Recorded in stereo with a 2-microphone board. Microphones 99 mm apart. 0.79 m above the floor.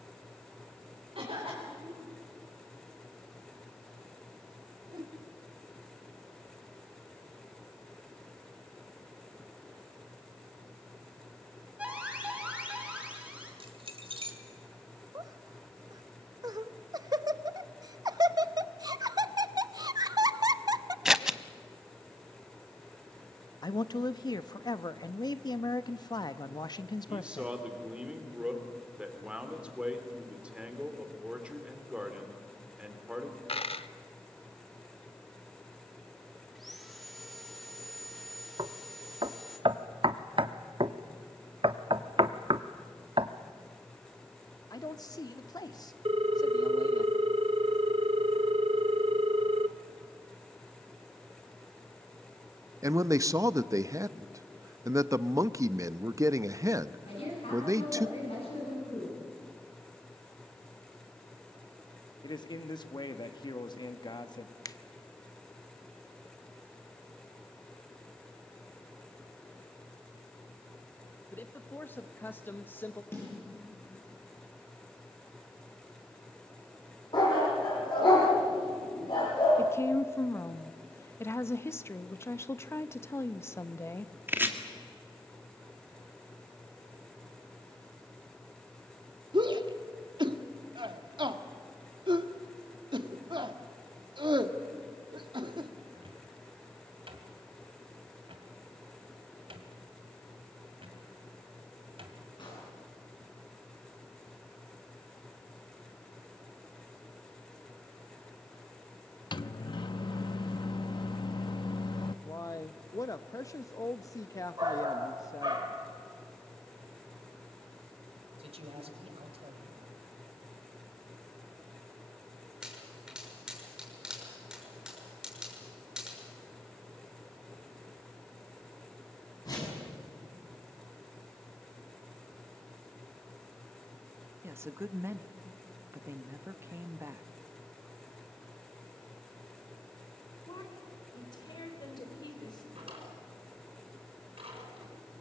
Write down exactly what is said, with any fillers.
I want to live here forever and wave the American flag on Washington's birthday. We saw the gleaming brook that wound its way through the tangle of orchard and garden and parted. I don't see the place, said the young lady. And when they saw that they hadn't, and that the monkey men were getting ahead, for they too... It is in this way that heroes and gods have... But if the force of custom, simple... It came from Rome. It has a history which I shall try to tell you someday. What a precious old sea calf I am, he said. Did you ask me? I'll tell you. Yes, a good many, but they never came back.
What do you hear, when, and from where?
1.1 s a cough: 65° right (ahead or behind), 4 m
4.9 s a whoosh: 45° right (ahead or behind), 2.5 m
11.8 s an alarm: 15° right (ahead or behind), 3.5 m
13.6 s keys jangling: 65° right (ahead or behind), 2 m
15.2 s laughter: 40° right (ahead or behind), 0.7 m
21.1 s scissors: 5° right (ahead or behind), 0.7 m
23.6 s a man speaking: 45° left (ahead or behind), 0.8 m
27.1 s a man speaking: 10° right (ahead or behind), 2.5 m
33.5 s a dropped coin: 75° left (ahead or behind), 0.8 m
36.5 s sawing: centre (ahead or behind), 1.9 m
38.6 s knocking: 60° right (ahead or behind), 0.8 m
44.7 s a man speaking: 40° left (ahead or behind), 1.3 m
46.0 s a ringtone: 65° right (ahead or behind), 0.8 m
52.8 s a man speaking: 35° right (ahead or behind), 0.5 m
57.1 s a woman speaking: 75° left (ahead or behind), 9.5 m
62.2 s a man speaking: 45° left (ahead or behind), 1.3 m
64.7 s a finger snap: 40° left (ahead or behind), 0.7 m
71.3 s a man speaking: 20° left (ahead or behind), 0.8 m
73.1 s a snare drum: 20° left (ahead or behind), 8.5 m
77.1 s a dog barking: 55° left (ahead or behind), 10 m
79.6 s a woman speaking: 25° left (ahead or behind), 0.6 m
84.3 s chopping: 20° right (ahead or behind), 1.8 m
89.3 s a shout: 50° right (ahead or behind), 1.5 m
96.0 s a cupboard door: 65° right (ahead or behind), 2 m
102.4 s an explosion: 55° left (ahead or behind), 9.5 m
109.3 s a microwave: 50° left (ahead or behind), 0.5 m
112.2 s a man speaking: 35° left (ahead or behind), 0.6 m
114.6 s a shout: 45° right (ahead or behind), 4 m
118.4 s a man speaking: 80° right, 3.5 m
122.6 s a pop: 5° right (ahead or behind), 6.5 m
129.4 s a whoosh: 40° left (ahead or behind), 6.5 m
134.4 s a woman speaking: 25° right (ahead or behind), 0.7 m
140.5 s a woman speaking: 45° left (ahead or behind), 4 m
142.8 s a drawer: 70° right (ahead or behind), 5.5 m